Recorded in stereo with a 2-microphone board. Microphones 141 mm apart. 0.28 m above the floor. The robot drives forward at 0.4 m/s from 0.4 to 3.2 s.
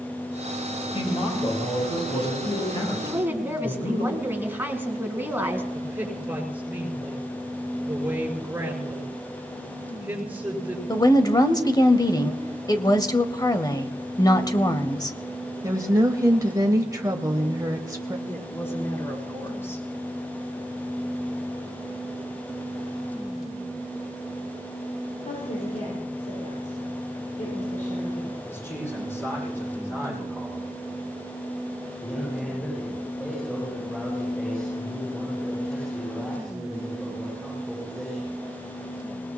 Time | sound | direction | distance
0.9 | a man speaking | 40° left (ahead or behind) | 7 m
3.0 | a woman speaking | 15° right (ahead or behind) | 3 m
5.7 | a man speaking | 15° right (ahead or behind) | 6 m
10.9 | a woman speaking | 30° left (ahead or behind) | 1.0 m
15.6 | a woman speaking | 25° right (ahead or behind) | 0.9 m
18.3 | a woman speaking | 15° left (ahead or behind) | 5 m
25.2 | a woman speaking | 65° left (ahead or behind) | 8.5 m
28.5 | a man speaking | 15° left (ahead or behind) | 9 m
32.0 | a man speaking | 5° left (ahead or behind) | 10 m